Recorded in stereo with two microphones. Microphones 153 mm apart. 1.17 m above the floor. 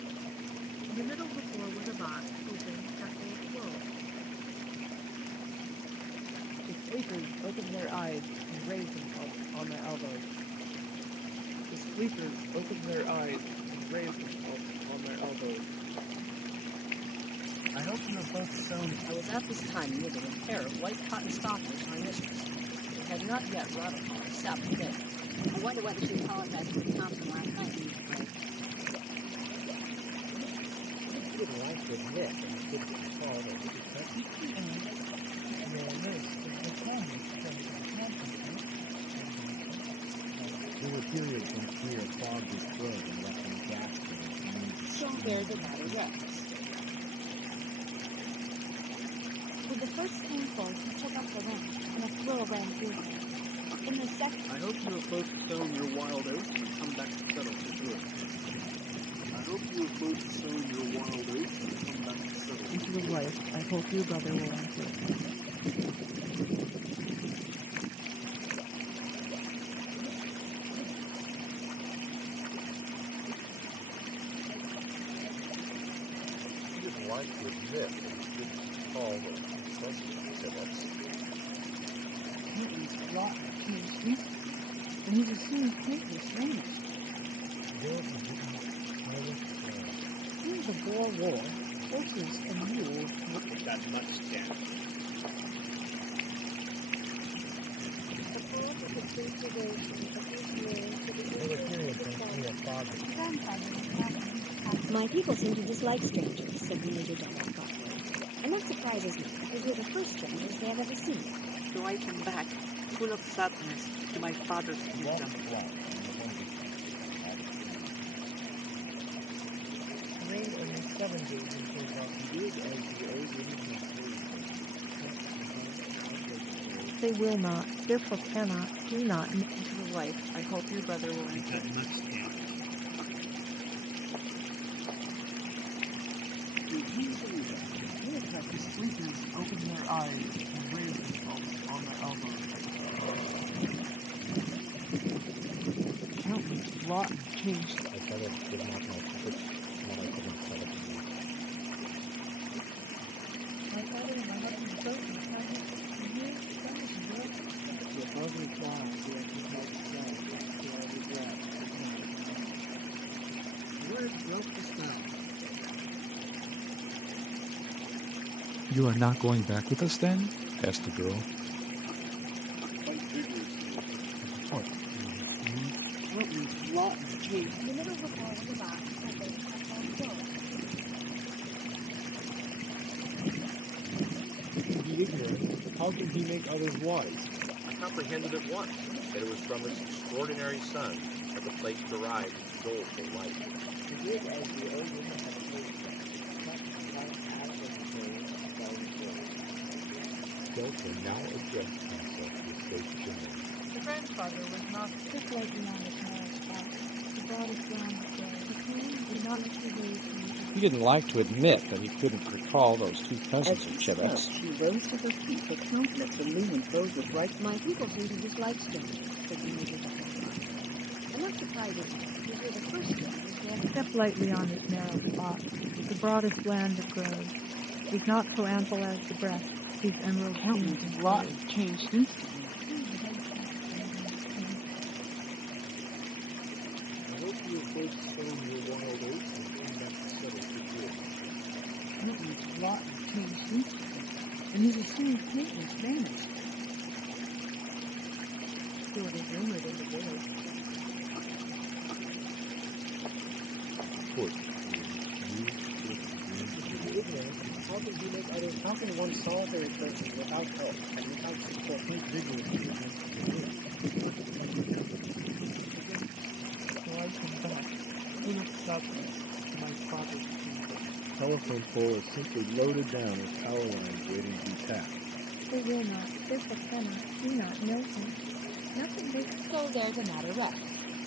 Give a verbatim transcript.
In the middle of the floor was a box, open, that full of clothes. The sleepers opened their eyes and raised themselves on their elbows. The sleepers opened their eyes and raised themselves on their elbows. I hope you have both sewn. I was at this time knitting a pair of white cotton stockings for my mistress. It had not yet run upon a sapling bed. I wonder whether she apologized for the compliment last night in the break. You would like to admit that you did get called over to Kentucky? Well, yes, the comments from the conference. There were periods when Clea fogged his throat and left him gasping. So there the matter rests. With the first painful, he took up the lamp, and a thrill ran through him. In the second... I hope you have both sown your wild oats and come back to settle for good. I hope you have both sown your wild oats and come back to settle. Into the life, I hope your brother will enter. You would like to admit that you didn't call the Newton's lot he was sleeping, and he was soon completely strange. He was a Boer war, horses and mules with that much damage. The part of the consideration of his name to the My people seem to dislike strangers, said the Major Domo thoughtfully. And that surprises me, because we're the first strangers they have ever seen. So I came back, full of sadness, to my father's kingdom. Reigned only seven days in Philadelphia. Did as the old women They will not, therefore cannot, do not, into the life. I hope your brother will enter. The sleepers opened their eyes and raised themselves on their elbows. Countless wrought and changed. I said I'd given out my ticket, but I could not tell it to you. My father and my husband both in the cabinet, and here, that is the world. With all reply, we are compelled to say that to our regret is not enough. The word broke the spell. You are not going back with us then? Asked the girl. Quite vigorously. What? What was lot and cake? In the middle of the floor was a box that they had all clothes. If he be ignorant, how can he make others wise? I comprehended at once that it was from this extraordinary sun that the place derived its doleful light. He did as the old woman had told him. Shelter now addressed himself with face to nose. The grandfather was not just like beyond the small spot. The broadest ground of the pain did not let you raise. He didn't like to admit that he couldn't recall those two cousins of Chebek's. She rose to her feet, her countenance illumined filled with bright. My people seem to dislike strangers, said the Major Domo thoughtfully. And that surprises me, because we're the first strangers they have. Step lightly on this narrow spot. The broadest land that grows is not so ample as the breast. These emerald countenance wrought and changed instantly. I hope you have both sown your wild oats and come back to settle for good. Countenance wrought and changed instantly, and his assumed quaintness vanished. So it is rumored in the village. Foot. How can he make others? How can one solitary person without help and without support fight vigorously against the world? What unhappily against so I came back, full of sadness, to my father's kingdom. Telephone pole is simply loaded down with power lines waiting to be tapped. They will not, therefore cannot, do not know him. Nothing makes. So there the matter rests.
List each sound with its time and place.
0.9 s a woman speaking: 5° left (ahead or behind); by 3.9 s centre (ahead or behind)
6.7 s a woman speaking: 10° left (ahead or behind)
11.7 s a woman speaking: 75° right (ahead or behind)
17.7 s a man speaking: 20° right (ahead or behind)
19.1 s a man speaking: 5° left (ahead or behind)
25.5 s a woman speaking: 30° right (ahead or behind)
31.3 s a man speaking: 85° right
34.1 s a woman speaking: 45° right (ahead or behind)
35.6 s a woman speaking: 75° right (ahead or behind)
40.8 s a man speaking: 50° right (ahead or behind)
45.0 s a woman speaking: 50° right (ahead or behind)
49.7 s a woman speaking: 45° right (ahead or behind)
54.5 s a man speaking: 10° right (ahead or behind)
59.3 s a man speaking: 25° right (ahead or behind)
62.7 s a woman speaking: 20° left (ahead or behind)
76.8 s a man speaking: 25° right (ahead or behind)
82.5 s a woman speaking: 70° right (ahead or behind)
87.7 s a man speaking: 75° right (ahead or behind)
90.4 s a man speaking: 65° right (ahead or behind)
93.5 s a man speaking: 75° left (ahead or behind)
98.3 s a woman speaking: 80° left
101.4 s a man speaking: 15° right (ahead or behind)
103.1 s a woman speaking: 25° left (ahead or behind)
104.9 s a woman speaking: 40° right (ahead or behind)
111.7 s a man speaking: centre (ahead or behind)
114.9 s a man speaking: 65° left (ahead or behind)
120.2 s a woman speaking: 55° right (ahead or behind)
122.2 s a man speaking: 60° right (ahead or behind)
127.0 s a woman speaking: 5° right (ahead or behind)
129.5 s a woman speaking: centre (ahead or behind)
131.3 s a man speaking: 70° right (ahead or behind)
136.6 s a man speaking: 85° left
138.5 s a woman speaking: 25° right (ahead or behind)
142.7 s a whoosh: 50° left (ahead or behind)
146.2 s a woman speaking: 5° left (ahead or behind)
147.9 s a man speaking: 40° left (ahead or behind)
153.7 s a woman speaking: 85° right
157.9 s a woman speaking: 70° right (ahead or behind)
163.8 s a man speaking: 85° right
168.7 s a man speaking: centre (ahead or behind)
172.9 s a man speaking: 80° right
174.2 s a man speaking: 15° right (ahead or behind)
176.0 s a woman speaking: 60° right (ahead or behind)
177.6 s a woman speaking: 20° right (ahead or behind)
184.6 s a man speaking: 55° right (ahead or behind)
187.7 s a man speaking: 5° right (ahead or behind)
193.9 s a man speaking: 60° left (ahead or behind)
200.4 s a man speaking: 75° right (ahead or behind)
203.7 s a woman speaking: 5° right (ahead or behind)
205.1 s a woman speaking: 30° left (ahead or behind)
208.5 s a woman speaking: 75° right (ahead or behind)
210.6 s a man speaking: 45° right (ahead or behind)
213.4 s a woman speaking: 55° right (ahead or behind)
217.4 s a woman speaking: 30° right (ahead or behind)
223.7 s a woman speaking: 10° right (ahead or behind)
230.3 s a woman speaking: 5° left (ahead or behind)
232.7 s a woman speaking: 60° left (ahead or behind)
237.1 s a man speaking: 85° left
241.9 s a woman speaking: 90° left
248.9 s a woman speaking: 15° left (ahead or behind)
253.8 s a man speaking: 10° right (ahead or behind)
256.6 s a man speaking: 55° right (ahead or behind)
258.6 s a man speaking: 75° right (ahead or behind)
261.9 s a man speaking: 65° right (ahead or behind)
266.9 s a man speaking: 50° right (ahead or behind)
271.2 s a man speaking: 65° right (ahead or behind)
275.5 s a woman speaking: 85° left
279.5 s a woman speaking: 30° right (ahead or behind)